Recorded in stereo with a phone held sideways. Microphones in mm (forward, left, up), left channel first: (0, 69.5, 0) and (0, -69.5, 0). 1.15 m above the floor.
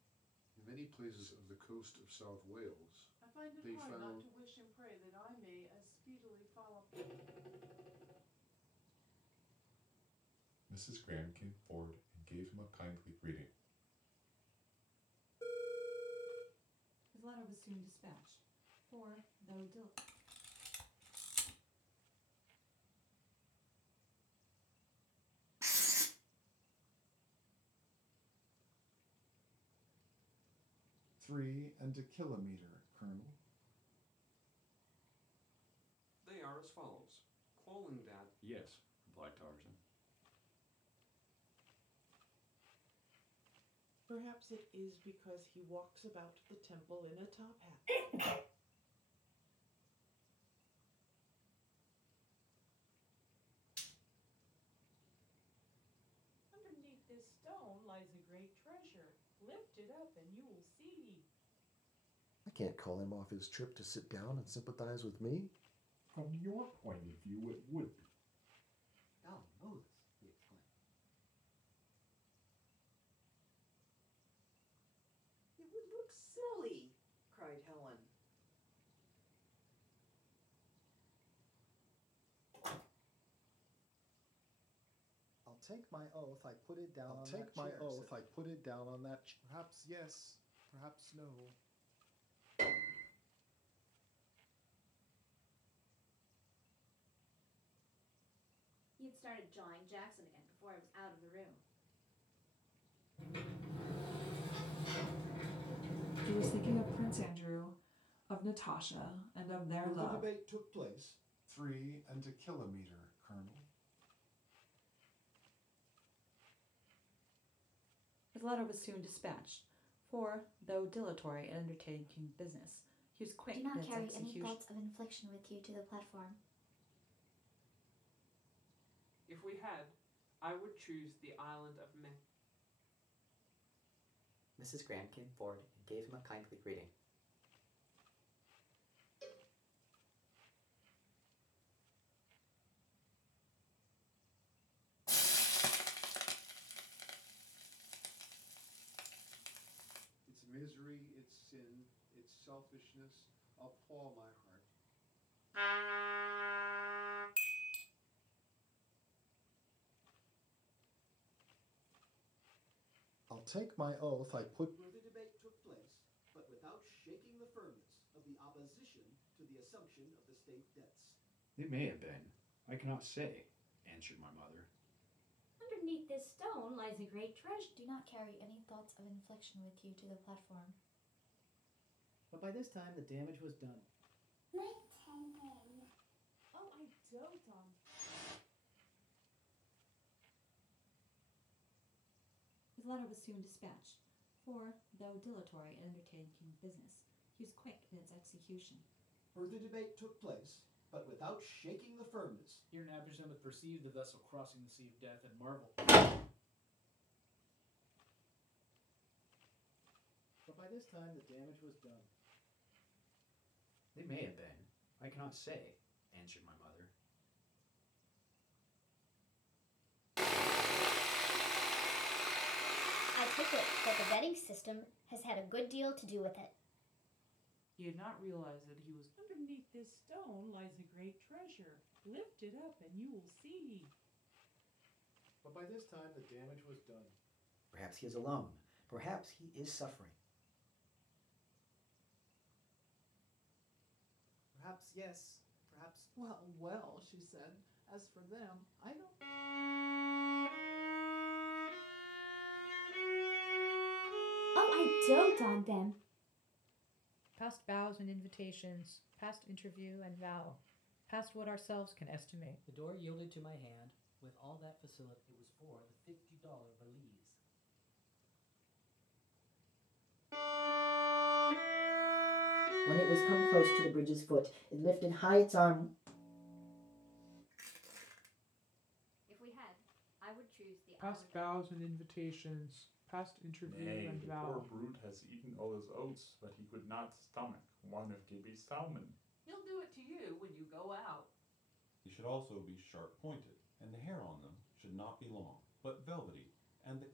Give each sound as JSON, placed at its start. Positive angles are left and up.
{"t": 0.6, "sound": "a man speaking", "side_deg": -5, "distance_m": 1.4}
{"t": 3.2, "sound": "a woman speaking", "side_deg": -10, "distance_m": 1.8}
{"t": 6.9, "sound": "cutlery clinking", "side_deg": 0, "distance_m": 1.7}
{"t": 10.7, "sound": "a man speaking", "side_deg": -80, "distance_m": 1.6}
{"t": 15.4, "sound": "a phone ringing", "side_deg": 20, "distance_m": 1.1}
{"t": 17.1, "sound": "a woman speaking", "side_deg": -20, "distance_m": 2.0}
{"t": 20.0, "sound": "a camera shutter", "side_deg": 5, "distance_m": 1.1}
{"t": 25.6, "sound": "writing", "side_deg": -20, "distance_m": 0.9}
{"t": 31.2, "sound": "a man speaking", "side_deg": -75, "distance_m": 0.5}
{"t": 36.2, "sound": "a man speaking", "side_deg": -5, "distance_m": 1.5}
{"t": 38.4, "sound": "a man speaking", "side_deg": 0, "distance_m": 1.1}
{"t": 44.1, "sound": "a woman speaking", "side_deg": -45, "distance_m": 0.9}
{"t": 47.9, "sound": "a sneeze", "side_deg": -60, "distance_m": 1.3}
{"t": 53.8, "sound": "frying", "side_deg": 5, "distance_m": 2.5}
{"t": 56.5, "sound": "a woman speaking", "side_deg": 10, "distance_m": 2.0}
{"t": 62.5, "sound": "a man speaking", "side_deg": 25, "distance_m": 0.5}
{"t": 66.1, "sound": "a man speaking", "side_deg": -70, "distance_m": 1.8}
{"t": 69.2, "sound": "a man speaking", "side_deg": 20, "distance_m": 2.0}
{"t": 75.6, "sound": "a woman speaking", "side_deg": -5, "distance_m": 1.9}
{"t": 82.5, "sound": "a splash", "side_deg": -50, "distance_m": 1.5}
{"t": 85.5, "sound": "a man speaking", "side_deg": -25, "distance_m": 0.6}
{"t": 87.1, "sound": "a man speaking", "side_deg": -5, "distance_m": 0.7}
{"t": 89.4, "sound": "a man speaking", "side_deg": -25, "distance_m": 0.6}
{"t": 92.6, "sound": "a piano", "side_deg": -65, "distance_m": 1.5}
{"t": 99.0, "sound": "a woman speaking", "side_deg": -5, "distance_m": 2.0}
{"t": 103.2, "sound": "a sliding door", "side_deg": 35, "distance_m": 1.7}
{"t": 106.3, "sound": "a woman speaking", "side_deg": 35, "distance_m": 1.7}
{"t": 109.8, "sound": "a man speaking", "side_deg": -60, "distance_m": 1.3}
{"t": 111.5, "sound": "a man speaking", "side_deg": 15, "distance_m": 2.0}
{"t": 118.3, "sound": "a woman speaking", "side_deg": -10, "distance_m": 0.9}
{"t": 123.5, "sound": "a woman speaking", "side_deg": 10, "distance_m": 1.6}
{"t": 129.3, "sound": "a woman speaking", "side_deg": 0, "distance_m": 2.0}
{"t": 134.6, "sound": "a man speaking", "side_deg": -25, "distance_m": 1.0}
{"t": 139.2, "sound": "a cowbell", "side_deg": 0, "distance_m": 1.3}
{"t": 145.1, "sound": "frying", "side_deg": 25, "distance_m": 0.6}
{"t": 150.3, "sound": "a man speaking", "side_deg": -10, "distance_m": 1.6}
{"t": 155.5, "sound": "a trumpet", "side_deg": -10, "distance_m": 2.5}
{"t": 157.4, "sound": "a chime", "side_deg": -5, "distance_m": 0.6}
{"t": 163.3, "sound": "a man speaking", "side_deg": -30, "distance_m": 0.6}
{"t": 164.8, "sound": "a man speaking", "side_deg": -10, "distance_m": 2.5}
{"t": 171.6, "sound": "a man speaking", "side_deg": -70, "distance_m": 0.9}
{"t": 175.6, "sound": "a woman speaking", "side_deg": -10, "distance_m": 2.5}
{"t": 177.8, "sound": "a woman speaking", "side_deg": 40, "distance_m": 0.8}
{"t": 182.3, "sound": "a man speaking", "side_deg": -80, "distance_m": 1.0}
{"t": 184.5, "sound": "a child speaking", "side_deg": -35, "distance_m": 1.2}
{"t": 186.5, "sound": "a woman speaking", "side_deg": -60, "distance_m": 1.3}
{"t": 187.8, "sound": "dripping", "side_deg": 15, "distance_m": 2.0}
{"t": 192.8, "sound": "a woman speaking", "side_deg": 50, "distance_m": 1.1}
{"t": 199.3, "sound": "a man speaking", "side_deg": -25, "distance_m": 1.9}
{"t": 202.7, "sound": "a man speaking", "side_deg": -45, "distance_m": 1.2}
{"t": 205.8, "sound": "a door slam", "side_deg": -15, "distance_m": 1.0}
{"t": 210.5, "sound": "a man speaking", "side_deg": 35, "distance_m": 1.8}
{"t": 213.9, "sound": "a man speaking", "side_deg": 25, "distance_m": 1.1}
{"t": 220.2, "sound": "sawing", "side_deg": 0, "distance_m": 0.6}
{"t": 223.2, "sound": "a woman speaking", "side_deg": 55, "distance_m": 0.7}
{"t": 227.8, "sound": "a woman speaking", "side_deg": 5, "distance_m": 1.0}
{"t": 229.2, "sound": "a woman speaking", "side_deg": -85, "distance_m": 0.9}
{"t": 235.4, "sound": "a man speaking", "side_deg": 10, "distance_m": 1.5}
{"t": 237.7, "sound": "a man speaking", "side_deg": -5, "distance_m": 1.0}
{"t": 244.5, "sound": "a man speaking", "side_deg": 25, "distance_m": 1.0}
{"t": 246.2, "sound": "a woman speaking", "side_deg": -30, "distance_m": 0.9}
{"t": 249.2, "sound": "a violin", "side_deg": -5, "distance_m": 1.3}
{"t": 254.6, "sound": "a woman speaking", "side_deg": -55, "distance_m": 0.8}
{"t": 257.4, "sound": "a woman speaking", "side_deg": 75, "distance_m": 0.5}
{"t": 262.7, "sound": "a man speaking", "side_deg": 35, "distance_m": 0.7}
{"t": 265.3, "sound": "a man speaking", "side_deg": -5, "distance_m": 2.5}
{"t": 270.3, "sound": "a violin", "side_deg": -20, "distance_m": 0.9}
{"t": 272.9, "sound": "a man speaking", "side_deg": 35, "distance_m": 1.8}
{"t": 276.1, "sound": "a microwave", "side_deg": 15, "distance_m": 1.9}
{"t": 277.5, "sound": "crushing", "side_deg": -20, "distance_m": 0.8}
{"t": 279.3, "sound": "a woman speaking", "side_deg": -10, "distance_m": 1.2}
{"t": 281.0, "sound": "a woman speaking", "side_deg": 0, "distance_m": 0.5}
{"t": 283.6, "sound": "a man speaking", "side_deg": -25, "distance_m": 1.1}
{"t": 289.5, "sound": "a woman speaking", "side_deg": 5, "distance_m": 2.0}
{"t": 292.1, "sound": "a man speaking", "side_deg": 40, "distance_m": 0.8}